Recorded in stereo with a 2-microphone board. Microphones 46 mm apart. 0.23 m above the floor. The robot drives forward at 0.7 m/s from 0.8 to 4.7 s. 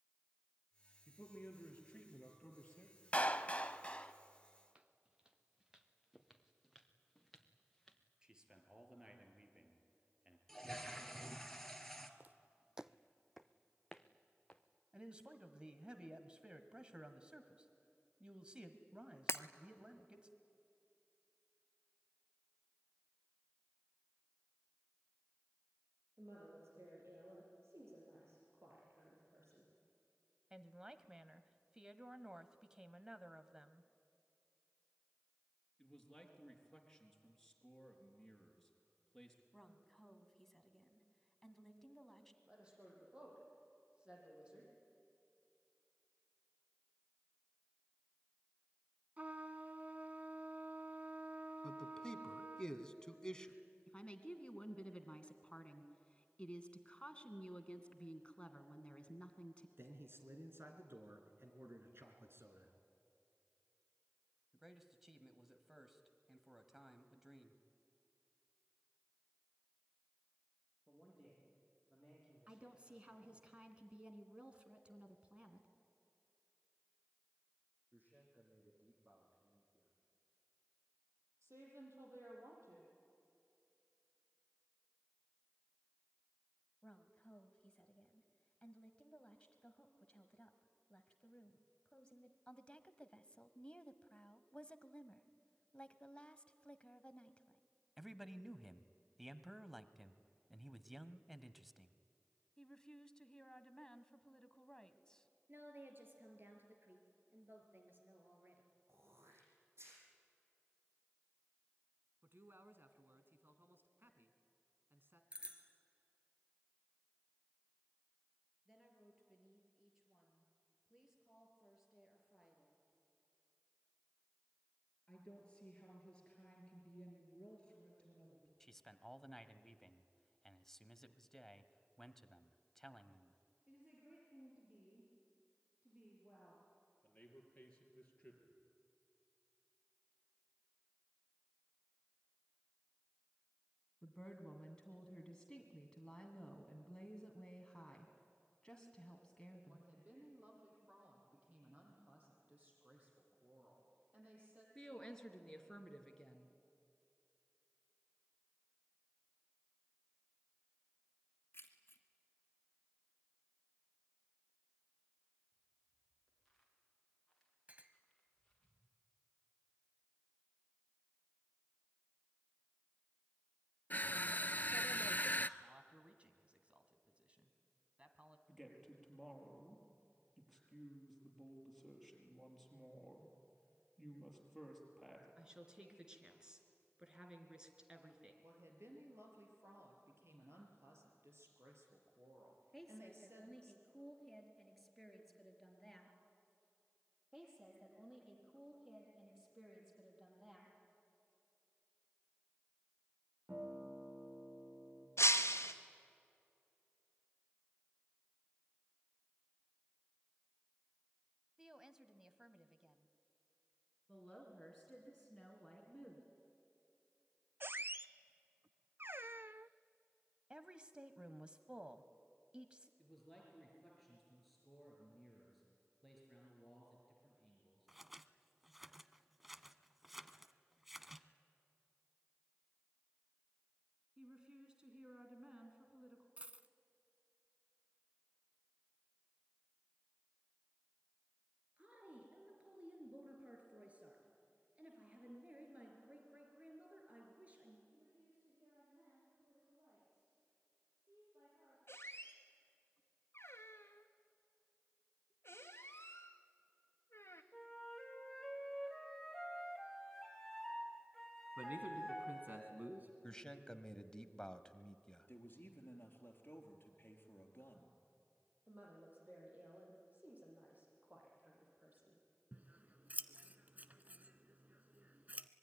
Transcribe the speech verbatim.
He put me under his treatment October sixth. She spent all the night in weeping and... And in spite of the heavy atmospheric pressure on the surface, you will see it rise like the Atlantic. It's... The mother was very ill and seems a nice, quiet kind of person. And in like manner, Theodore North became another of them. It was like the reflections from a score of mirrors placed... Wrong cove, he said again, and lifting the latch... Let us go to the boat, said the wizard. But the paper is to issue. If I may give you one bit of advice at parting, it is to caution you against being clever when there is nothing to... Then he slid inside the door and ordered a chocolate soda. The greatest achievement was at first, and for a time, a dream. But one day, the man came... I don't see how his kind can be any real threat to another planet. Grushenka made a deep bow to Nithya. Save them till they are wanted. Wrong cove, he said again, and lifting the latch to the hook which held it up, left the room, closing the... On the deck of the vessel, near the prow, was a glimmer, like the last flicker of a nightlight. Everybody knew him. The Emperor liked him, and he was young and interesting. He refused to hear our demand for political rights. No, they had just come down to the creek, and both things know already. For two hours afterwards, he felt almost happy, and sat... Then I wrote beneath each one, please call Thursday or Friday. I don't see how his kind can be any real threat to another people. She spent all the night in weeping, and as soon as it was day, went to them, telling them, it is a great thing to be, to be well. A neighbor pays him this tribute. The bird woman told her distinctly to lie low and blaze away high, just to help scare them. What had been a lovely frolic became an unpleasant, disgraceful quarrel, and they said... Theo answered in the affirmative again. After reaching his exalted position, that polit... Get to tomorrow. Excuse the bold assertion once more. You must first pass. I shall take the chance, but having risked everything... What had been a lovely frolic became an unpleasant, disgraceful quarrel. Hay says that only a cool head and experience could have done that. Hay says that only a cool head and experience could have done that. Theo answered in the affirmative again. Below her stood the snow-white moon. Every stateroom was full. Each... It was like the reflections from a score of mirrors placed round the walls at different angles. He refused to hear our demand for political... And if I haven't married my great-great-grandmother, I wish I refused to hear our demand for political rights. These by our... But neither did the princess lose. Grushenka made a deep bow to Mitya. There was even enough left over to pay for a gun. The mother looks very ill and seems a nice, quiet kind of person.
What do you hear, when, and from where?
1.1 s a man speaking: 25° left (ahead or behind), 4 m; by 3.0 s 20° left (ahead or behind), 5 m
3.1 s a clap: 30° left (ahead or behind), 0.9 m; by 4.1 s 25° left (ahead or behind), 1.1 m
4.8 s footsteps: 20° right (ahead or behind), 1.9 m; by 8.0 s 10° left (ahead or behind), 3 m
8.2 s a man speaking: 20° right (ahead or behind), 4 m
10.5 s a toilet flushing: 10° left (ahead or behind), 1.8 m
12.2 s footsteps: 45° right (ahead or behind), 0.5 m; by 14.6 s 15° left (ahead or behind), 1.7 m
14.9 s a man speaking: 25° right (ahead or behind), 1.4 m
19.3 s breaking glass: 80° left, 0.6 m
26.2 s a woman speaking: 80° right, 6.5 m
30.5 s a woman speaking: 15° right (ahead or behind), 1.0 m
35.8 s a man speaking: 10° left (ahead or behind), 3.5 m
39.5 s a woman speaking: 10° left (ahead or behind), 2 m
42.5 s a woman speaking: 25° right (ahead or behind), 8.5 m
49.2 s a trumpet: 30° right (ahead or behind), 1.5 m
51.6 s a man speaking: 20° left (ahead or behind), 1.8 m
53.9 s a woman speaking: 25° left (ahead or behind), 2 m
59.8 s a man speaking: 60° right (ahead or behind), 3 m
64.5 s a man speaking: 5° right (ahead or behind), 1.2 m
70.9 s a man speaking: 20° right (ahead or behind), 8 m
72.5 s a woman speaking: 25° right (ahead or behind), 2 m
77.9 s a man speaking: 40° right (ahead or behind), 9 m
81.4 s a woman speaking: 80° right, 6.5 m
86.8 s a woman speaking: 20° left (ahead or behind), 1.5 m
92.5 s a woman speaking: 25° left (ahead or behind), 1.0 m
98.0 s a man speaking: centre (ahead or behind), 1.0 m
102.6 s a woman speaking: 15° left (ahead or behind), 1.2 m
105.5 s a woman speaking: 50° right (ahead or behind), 4.5 m
108.9 s throat clearing: 70° right (ahead or behind), 4.5 m
112.2 s a man speaking: 55° right (ahead or behind), 2 m
115.3 s a bicycle bell: 20° right (ahead or behind), 3 m
118.7 s a woman speaking: 15° right (ahead or behind), 5.5 m
125.1 s a woman speaking: 20° left (ahead or behind), 5.5 m
128.6 s a man speaking: 10° left (ahead or behind), 1.0 m
133.7 s a woman speaking: 25° right (ahead or behind), 6.5 m
137.0 s a man speaking: 20° left (ahead or behind), 5 m
144.0 s a woman speaking: 20° left (ahead or behind), 2 m
149.7 s a woman speaking: 30° right (ahead or behind), 8.5 m
154.8 s a woman speaking: 15° left (ahead or behind), 3 m
161.5 s keys jangling: 60° left (ahead or behind), 2 m
165.5 s footsteps: 5° right (ahead or behind), 7.5 m; by 168.7 s 15° left (ahead or behind), 8 m
167.7 s a clink: 35° right (ahead or behind), 1.1 m
173.9 s crushing: 40° left (ahead or behind), 0.6 m
175.6 s a man speaking: 30° right (ahead or behind), 2 m
178.5 s a woman speaking: 5° right (ahead or behind), 5 m
185.4 s a woman speaking: 20° right (ahead or behind), 3.5 m
188.4 s a woman speaking: 75° right (ahead or behind), 5.5 m
192.7 s a woman speaking: 5° left (ahead or behind), 4.5 m
197.3 s a woman speaking: 15° right (ahead or behind), 8 m
203.5 s a guitar: 55° right (ahead or behind), 7.5 m
205.2 s breaking glass: 70° left (ahead or behind), 2 m
211.6 s a woman speaking: 15° right (ahead or behind), 1.3 m
214.1 s a woman speaking: 5° left (ahead or behind), 3 m
217.6 s a squeak: 55° right (ahead or behind), 0.6 m
220.5 s a woman speaking: 25° right (ahead or behind), 1.0 m
223.0 s a man speaking: centre (ahead or behind), 5 m
227.9 s scissors: 5° right (ahead or behind), 0.8 m
234.2 s a woman speaking: 20° right (ahead or behind), 3 m
236.4 s a dropped coin: 30° right (ahead or behind), 0.7 m
241.8 s a woman speaking: 30° right (ahead or behind), 4.5 m
247.9 s a woman speaking: 75° right (ahead or behind), 8.5 m
251.9 s a squeak: 60° left (ahead or behind), 1.9 m
257.5 s a flute: 15° left (ahead or behind), 4.5 m
261.6 s a man speaking: 45° right (ahead or behind), 2 m
263.2 s a man speaking: 15° left (ahead or behind), 1.1 m
265.3 s a man speaking: 40° left (ahead or behind), 3.5 m
268.7 s a woman speaking: 40° right (ahead or behind), 7 m
272.5 s scissors: 40° right (ahead or behind), 0.8 m